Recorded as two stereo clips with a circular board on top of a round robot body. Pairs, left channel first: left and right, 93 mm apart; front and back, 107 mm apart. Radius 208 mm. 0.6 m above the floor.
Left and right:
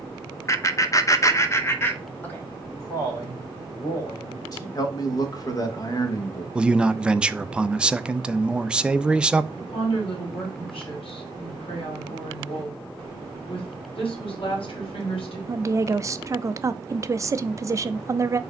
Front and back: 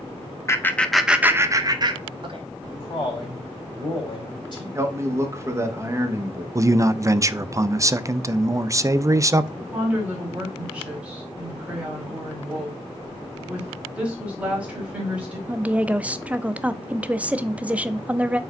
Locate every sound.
0.5 s laughter: 50° left, 1.0 m; by 2.4 s 160° left, 1.4 m
2.8 s a man speaking: 40° left, 2.5 m
4.8 s a man speaking: 120° left, 1.3 m
6.5 s a man speaking: 160° right, 0.6 m
9.6 s a woman speaking: 100° left, 2.5 m
15.5 s a woman speaking: 110° right, 0.6 m